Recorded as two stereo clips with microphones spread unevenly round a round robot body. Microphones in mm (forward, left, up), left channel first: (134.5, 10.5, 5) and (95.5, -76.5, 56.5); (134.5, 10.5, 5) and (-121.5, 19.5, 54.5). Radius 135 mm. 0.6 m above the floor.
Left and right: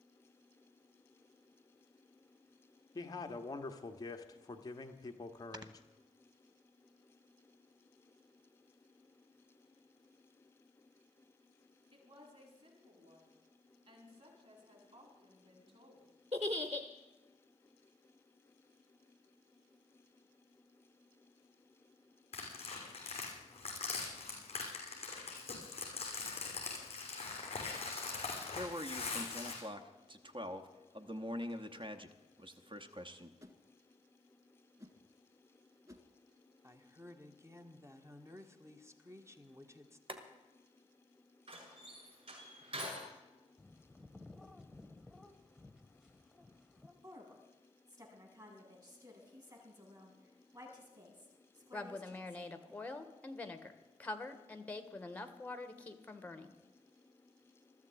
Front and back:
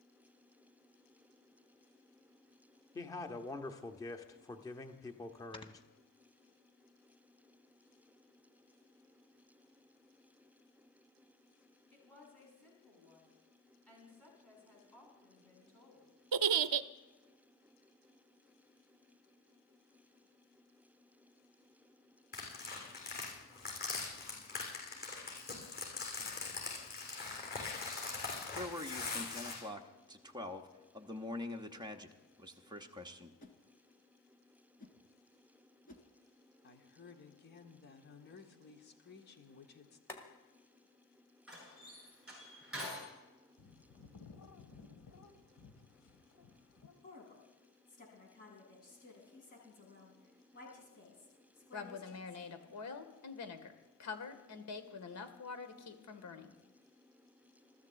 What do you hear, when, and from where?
3.0 s a man speaking: 70° left, 1.2 m
5.5 s snoring: 75° right, 1.1 m
11.9 s a woman speaking: 85° right, 5 m
16.3 s a giggle: 175° right, 0.5 m
22.3 s tearing paper: 55° left, 6.5 m
28.6 s a man speaking: 105° right, 0.9 m
33.4 s a whoosh: 65° right, 1.9 m
36.6 s a woman speaking: 35° right, 1.7 m
40.1 s boiling: 80° right, 1.8 m
41.5 s a door slam: 95° right, 7 m
43.6 s a bird: 30° right, 1.3 m
47.0 s a woman speaking: 60° right, 6 m
51.7 s a woman speaking: straight ahead, 2 m